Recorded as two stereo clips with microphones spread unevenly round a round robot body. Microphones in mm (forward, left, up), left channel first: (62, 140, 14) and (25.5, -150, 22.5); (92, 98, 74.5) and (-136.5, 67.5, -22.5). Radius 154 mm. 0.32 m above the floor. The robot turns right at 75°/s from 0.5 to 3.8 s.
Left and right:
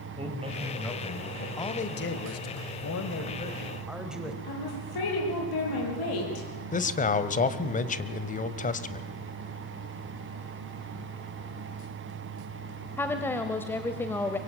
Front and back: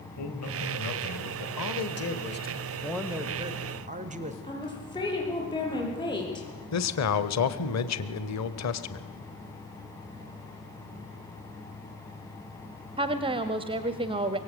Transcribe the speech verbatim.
Oh, nothing, nothing. All they did was to perform their good, arduous... I'm afraid it won't bear my weight. This vow is often mentioned in the Old Testament. Haven't I almost everything already?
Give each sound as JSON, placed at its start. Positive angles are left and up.
{"t": 0.2, "sound": "a man speaking", "azimuth_deg": -30, "distance_m": 2.5}
{"t": 1.6, "sound": "a man speaking", "azimuth_deg": 5, "distance_m": 1.8}
{"t": 4.4, "sound": "a woman speaking", "azimuth_deg": 80, "distance_m": 10.0}
{"t": 6.7, "sound": "a man speaking", "azimuth_deg": 25, "distance_m": 1.7}
{"t": 13.0, "sound": "a woman speaking", "azimuth_deg": 165, "distance_m": 1.2}